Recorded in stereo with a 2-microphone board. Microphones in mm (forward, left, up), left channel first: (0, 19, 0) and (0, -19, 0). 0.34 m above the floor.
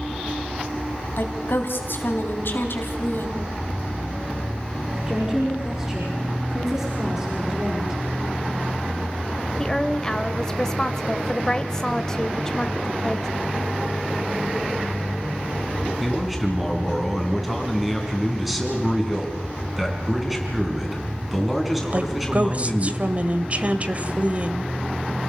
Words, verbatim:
like ghosts from an enchanter fleeing. After entering the vestry, Princess Claus looked around. The early hour was responsible for the bright solitude which marked the place. He lunched in Marlborough and went on in the afternoon to Silbury Hill, that British pyramid, the largest like artificial mountain. Like ghosts from an enchanter fleeing.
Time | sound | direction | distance
1.2 | a woman speaking | 65° left (ahead or behind) | 3 m
4.9 | a woman speaking | 15° right (ahead or behind) | 5.5 m
9.6 | a woman speaking | 15° left (ahead or behind) | 1.1 m
16.0 | a man speaking | 5° right (ahead or behind) | 4 m
21.9 | a woman speaking | 40° right (ahead or behind) | 1.2 m